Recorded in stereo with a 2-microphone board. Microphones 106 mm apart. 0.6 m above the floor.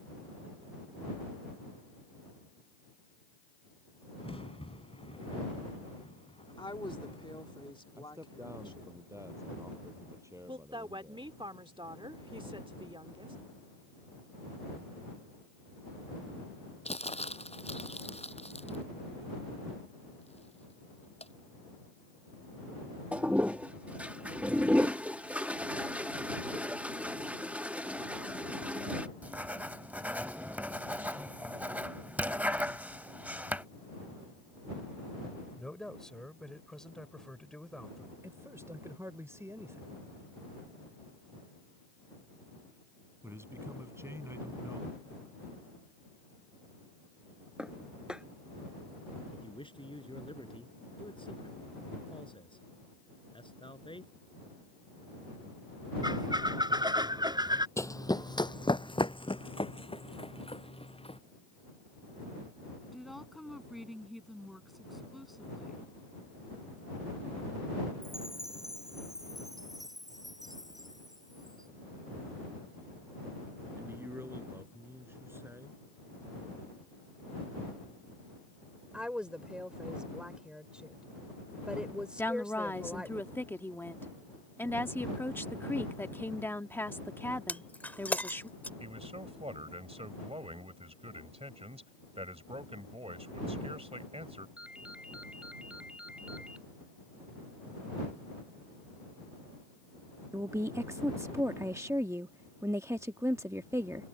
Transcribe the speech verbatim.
I was the pale-faced black. I stepped down from the desk and offered him a chair. Wilt thou wed me, farmer's daughter? He said to the youngest. No doubt, sir, but at present I prefer to do without them. At first I could hardly see anything. What has become of Jane, I don't know. If you wish to use your liberty, do it secretly. Paul says, hast thou faith? Did all come of reading heathen works exclusively? And do you really love me, as you say? I was the pale-faced, black-haired chit, but it was down the rise and through a thicket he went, and as he approached the creek that came down past the cabin, there was a sh- He was so fluttered and so glowing with his good intentions that his broken voice would scarcely answer. It will be excellent sport, I assure you, when they catch a glimpse of your figure.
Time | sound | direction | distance
4.2 | a crack | 70° left (ahead or behind) | ?
6.6 | a woman speaking | 50° left (ahead or behind) | ?
8.0 | a man speaking | 30° right (ahead or behind) | ?
10.5 | a woman speaking | 55° right (ahead or behind) | ?
16.9 | crumpling | 85° left | ?
23.1 | a toilet flushing | 15° right (ahead or behind) | ?
29.2 | writing | 15° right (ahead or behind) | ?
35.6 | a man speaking | 5° left (ahead or behind) | ?
38.2 | a man speaking | 25° right (ahead or behind) | ?
43.2 | a man speaking | 25° right (ahead or behind) | ?
47.6 | dishes clattering | 10° right (ahead or behind) | ?
49.3 | a man speaking | 55° left (ahead or behind) | ?
56.0 | a squeak | 45° right (ahead or behind) | ?
57.8 | running footsteps | 30° left (ahead or behind) | ?
62.9 | a woman speaking | centre (ahead or behind) | ?
68.0 | a chime | 35° right (ahead or behind) | ?
73.8 | a man speaking | 20° right (ahead or behind) | ?
78.9 | a woman speaking | 10° right (ahead or behind) | ?
82.2 | a woman speaking | 20° left (ahead or behind) | ?
87.5 | breaking glass | 15° left (ahead or behind) | ?
88.8 | a man speaking | 75° right (ahead or behind) | ?
94.6 | a ringtone | 10° right (ahead or behind) | ?
100.3 | a woman speaking | 30° right (ahead or behind) | ?